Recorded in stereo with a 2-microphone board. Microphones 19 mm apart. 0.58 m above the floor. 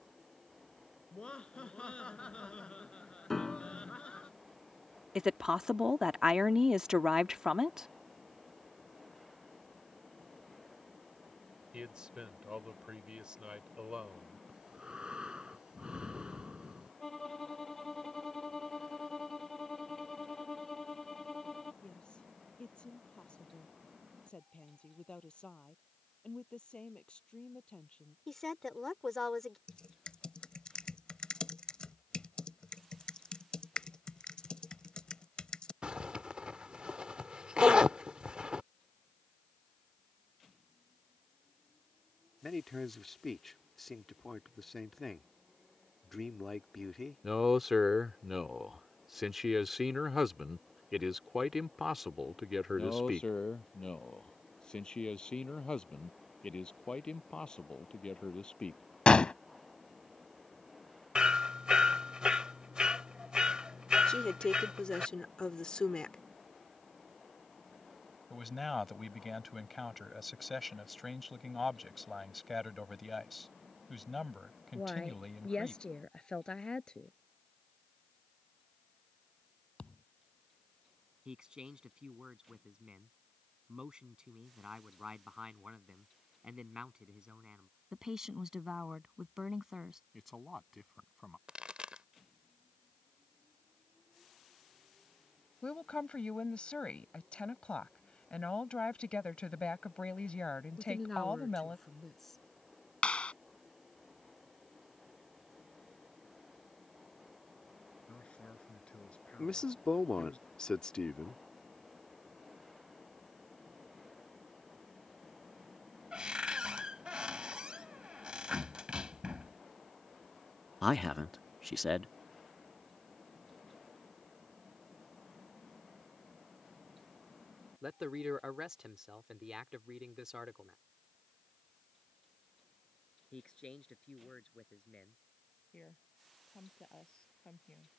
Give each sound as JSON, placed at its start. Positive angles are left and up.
{"t": 1.1, "sound": "laughter", "side_deg": 60}
{"t": 3.3, "sound": "a piano", "side_deg": 15}
{"t": 5.2, "sound": "a woman speaking", "side_deg": -35}
{"t": 11.7, "sound": "a man speaking", "side_deg": -50}
{"t": 14.5, "sound": "breathing", "side_deg": -55}
{"t": 17.0, "sound": "a violin", "side_deg": 15}
{"t": 21.8, "sound": "a woman speaking", "side_deg": 60}
{"t": 28.3, "sound": "a woman speaking", "side_deg": 20}
{"t": 29.7, "sound": "typing on a keyboard", "side_deg": 50}
{"t": 35.8, "sound": "a zipper", "side_deg": -60}
{"t": 42.4, "sound": "a man speaking", "side_deg": 10}
{"t": 47.2, "sound": "a man speaking", "side_deg": -10}
{"t": 52.8, "sound": "a man speaking", "side_deg": 45}
{"t": 59.1, "sound": "a gunshot", "side_deg": 60}
{"t": 61.1, "sound": "hammering", "side_deg": -55}
{"t": 64.1, "sound": "a woman speaking", "side_deg": 55}
{"t": 68.3, "sound": "a man speaking", "side_deg": 0}
{"t": 74.8, "sound": "a woman speaking", "side_deg": 45}
{"t": 79.8, "sound": "a thud", "side_deg": 65}
{"t": 81.2, "sound": "a man speaking", "side_deg": -45}
{"t": 87.9, "sound": "a woman speaking", "side_deg": -30}
{"t": 90.1, "sound": "a man speaking", "side_deg": 0}
{"t": 91.5, "sound": "a pop", "side_deg": -65}
{"t": 95.6, "sound": "a woman speaking", "side_deg": 70}
{"t": 100.8, "sound": "a woman speaking", "side_deg": 15}
{"t": 103.0, "sound": "a clap", "side_deg": 80}
{"t": 108.1, "sound": "a man speaking", "side_deg": 80}
{"t": 109.4, "sound": "a man speaking", "side_deg": 50}
{"t": 116.1, "sound": "a cupboard door", "side_deg": -60}
{"t": 120.8, "sound": "a man speaking", "side_deg": -5}
{"t": 127.8, "sound": "a man speaking", "side_deg": -35}
{"t": 133.3, "sound": "a man speaking", "side_deg": 50}
{"t": 135.7, "sound": "a woman speaking", "side_deg": 60}